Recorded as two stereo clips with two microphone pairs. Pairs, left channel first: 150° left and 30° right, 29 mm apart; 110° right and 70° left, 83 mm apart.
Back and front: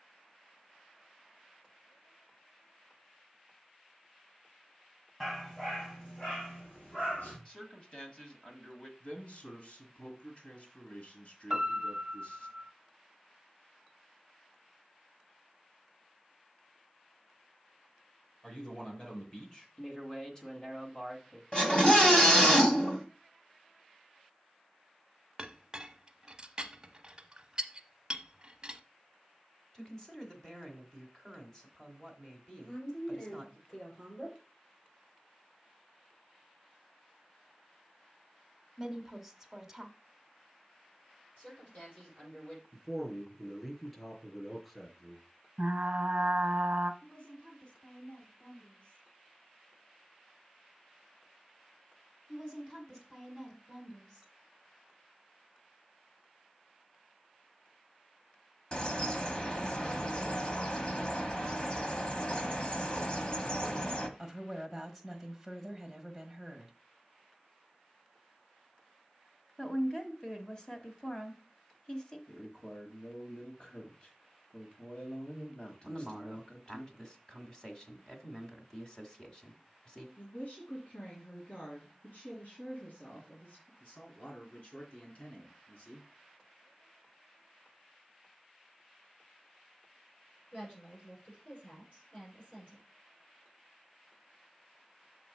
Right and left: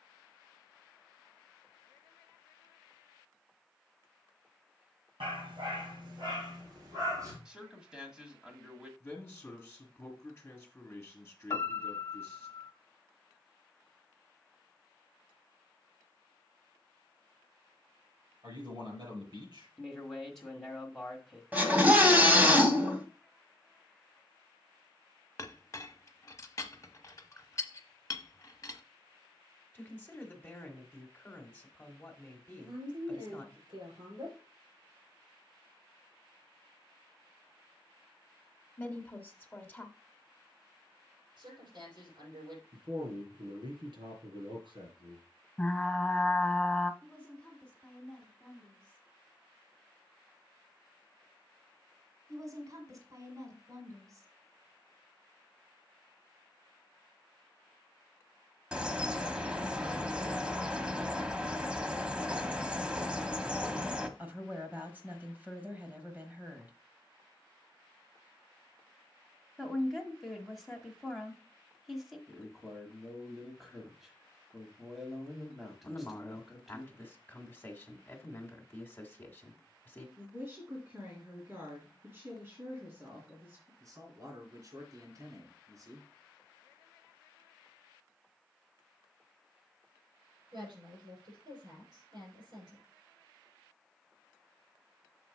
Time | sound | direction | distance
5.2 | a dog barking | 85° left | 3.5 m
7.5 | a man speaking | 145° left | 1.5 m
9.0 | a man speaking | 170° right | 2.5 m
11.5 | a piano | 105° right | 1.3 m
18.4 | a man speaking | 95° left | 5 m
19.8 | a man speaking | 170° left | 1.4 m
21.5 | a scream | 130° left | 1.9 m
25.4 | a clink | 80° right | 0.7 m
29.7 | a man speaking | 155° right | 1.7 m
32.6 | a woman speaking | 100° left | 5 m
38.8 | a woman speaking | 105° right | 1.0 m
41.4 | a man speaking | 105° left | 6 m
42.7 | a man speaking | 70° left | 3.5 m
45.6 | frying | 40° right | 0.6 m
47.0 | a woman speaking | straight behind | 1.9 m
52.3 | a woman speaking | 95° left | 1.8 m
58.7 | a bird | 140° left | 0.9 m
64.2 | a woman speaking | 60° left | 1.5 m
69.6 | a woman speaking | 160° left | 1.3 m
72.3 | a man speaking | 160° left | 1.3 m
75.8 | a man speaking | 160° right | 1.5 m
80.2 | a woman speaking | 130° left | 2.5 m
83.8 | a man speaking | 115° left | 3 m
90.5 | a woman speaking | 105° left | 6.5 m